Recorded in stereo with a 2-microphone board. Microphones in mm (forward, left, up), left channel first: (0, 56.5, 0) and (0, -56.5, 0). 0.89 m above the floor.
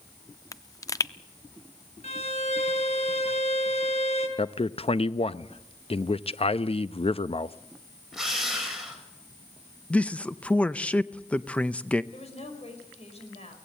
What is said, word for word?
Chapter twenty-one, in which I leave Rivermouth. This is a poor ship the prince gave. There was no great occasion now.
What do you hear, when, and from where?
0.5 s a pop: 30° left (ahead or behind), 0.5 m
2.0 s a violin: 80° left, 2.5 m
4.4 s a man speaking: 60° left (ahead or behind), 0.6 m
8.1 s a drill: 5° right (ahead or behind), 5.5 m
9.9 s a man speaking: 10° left (ahead or behind), 0.6 m
12.1 s a woman speaking: 70° left (ahead or behind), 5 m